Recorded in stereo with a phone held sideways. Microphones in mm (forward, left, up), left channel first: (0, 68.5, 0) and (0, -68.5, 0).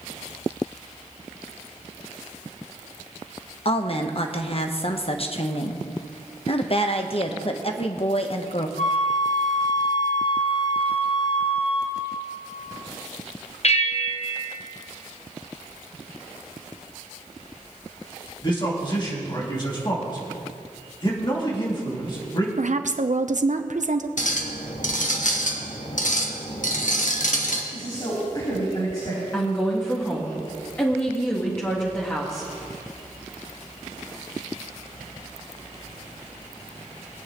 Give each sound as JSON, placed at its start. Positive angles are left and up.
{"t": 3.6, "sound": "a woman speaking", "side_deg": 45, "distance_m": 1.0}
{"t": 8.8, "sound": "a flute", "side_deg": 75, "distance_m": 3.0}
{"t": 13.6, "sound": "a bell", "side_deg": 50, "distance_m": 0.8}
{"t": 18.4, "sound": "a man speaking", "side_deg": 35, "distance_m": 2.5}
{"t": 22.6, "sound": "a woman speaking", "side_deg": -60, "distance_m": 0.7}
{"t": 24.2, "sound": "a clink", "side_deg": 65, "distance_m": 1.3}
{"t": 27.7, "sound": "a man speaking", "side_deg": 40, "distance_m": 3.5}
{"t": 29.3, "sound": "a woman speaking", "side_deg": 15, "distance_m": 1.5}